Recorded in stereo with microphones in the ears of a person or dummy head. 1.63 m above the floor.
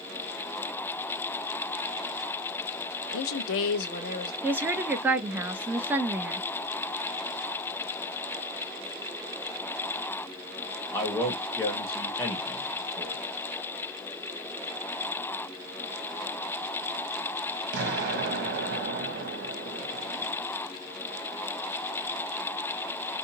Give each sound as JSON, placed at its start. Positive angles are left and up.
{"t": 3.1, "sound": "a woman speaking", "side_deg": 55, "distance_m": 0.5}
{"t": 4.4, "sound": "a woman speaking", "side_deg": -10, "distance_m": 0.5}
{"t": 10.9, "sound": "a man speaking", "side_deg": 15, "distance_m": 1.1}
{"t": 17.7, "sound": "an explosion", "side_deg": -65, "distance_m": 1.1}